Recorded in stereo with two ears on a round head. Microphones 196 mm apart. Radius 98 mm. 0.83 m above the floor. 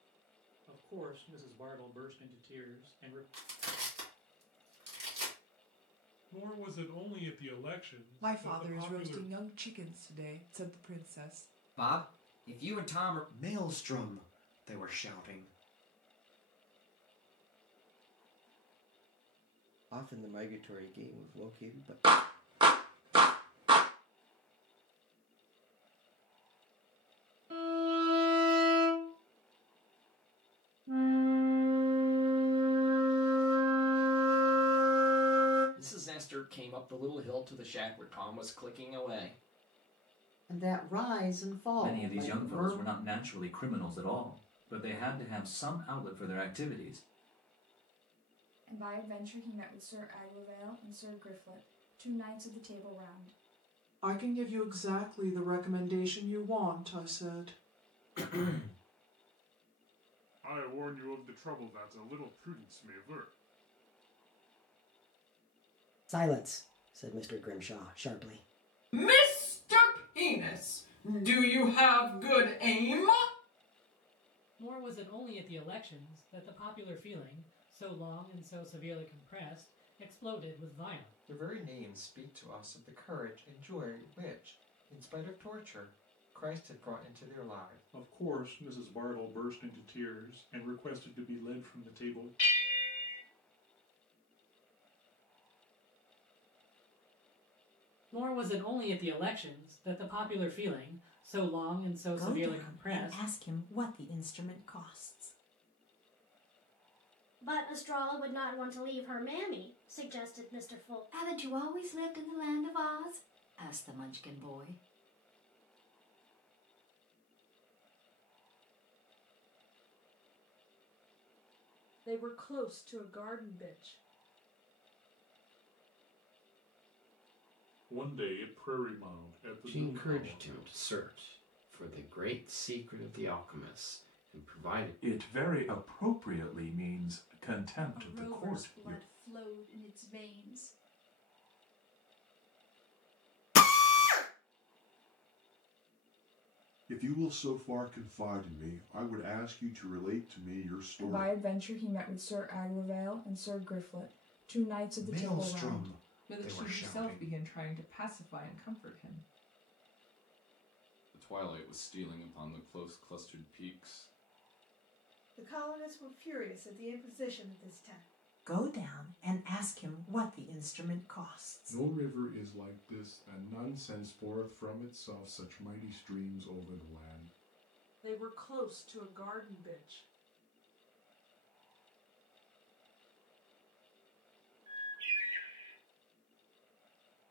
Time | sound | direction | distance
0.7 | a man speaking | 15° right (ahead or behind) | 1.1 m
3.3 | crushing | 30° right (ahead or behind) | 1.4 m
6.3 | a man speaking | 50° left (ahead or behind) | 0.8 m
8.2 | a woman speaking | 45° right (ahead or behind) | 0.5 m
11.8 | a man speaking | 40° left (ahead or behind) | 1.4 m
13.3 | a man speaking | 35° left (ahead or behind) | 0.8 m
19.9 | a man speaking | 30° right (ahead or behind) | 0.5 m
22.0 | a clap | 25° right (ahead or behind) | 0.5 m
27.5 | a violin | 35° right (ahead or behind) | 1.4 m
30.9 | a flute | 60° right (ahead or behind) | 0.8 m
35.8 | a man speaking | 5° right (ahead or behind) | 0.8 m
40.5 | a woman speaking | 10° left (ahead or behind) | 1.1 m
41.8 | a man speaking | 25° left (ahead or behind) | 0.7 m
48.7 | a woman speaking | 40° right (ahead or behind) | 1.0 m
54.0 | a woman speaking | 25° right (ahead or behind) | 1.0 m
58.2 | throat clearing | 45° left (ahead or behind) | 1.2 m
60.4 | a man speaking | 50° right (ahead or behind) | 1.0 m
66.1 | a man speaking | centre (ahead or behind) | 0.5 m
68.9 | a shout | 35° left (ahead or behind) | 0.9 m
74.6 | a man speaking | 35° left (ahead or behind) | 1.3 m
81.3 | a man speaking | 5° right (ahead or behind) | 1.0 m
87.9 | a man speaking | 15° left (ahead or behind) | 1.1 m
92.4 | a bell | 25° left (ahead or behind) | 1.2 m
98.1 | a man speaking | 10° right (ahead or behind) | 1.0 m
102.2 | a woman speaking | 25° left (ahead or behind) | 0.6 m
107.4 | a woman speaking | 10° left (ahead or behind) | 1.0 m
111.1 | a woman speaking | 10° right (ahead or behind) | 0.8 m
122.1 | a woman speaking | 5° left (ahead or behind) | 0.6 m
127.9 | a man speaking | 30° right (ahead or behind) | 1.0 m
129.7 | a man speaking | 55° right (ahead or behind) | 0.7 m
135.0 | a man speaking | 20° left (ahead or behind) | 1.0 m
137.9 | a woman speaking | 10° left (ahead or behind) | 0.9 m
143.6 | a drill | 85° left | 0.7 m
146.9 | a man speaking | 35° right (ahead or behind) | 1.5 m
151.0 | a woman speaking | centre (ahead or behind) | 0.8 m
155.0 | a man speaking | 35° left (ahead or behind) | 1.1 m
156.3 | a woman speaking | 45° left (ahead or behind) | 1.2 m
161.1 | a man speaking | 25° left (ahead or behind) | 0.8 m
165.4 | a woman speaking | 5° left (ahead or behind) | 1.1 m
168.5 | a woman speaking | 10° left (ahead or behind) | 1.0 m
171.7 | a man speaking | 15° left (ahead or behind) | 1.4 m
178.0 | a woman speaking | 20° right (ahead or behind) | 1.3 m
184.7 | a bird | 20° right (ahead or behind) | 0.6 m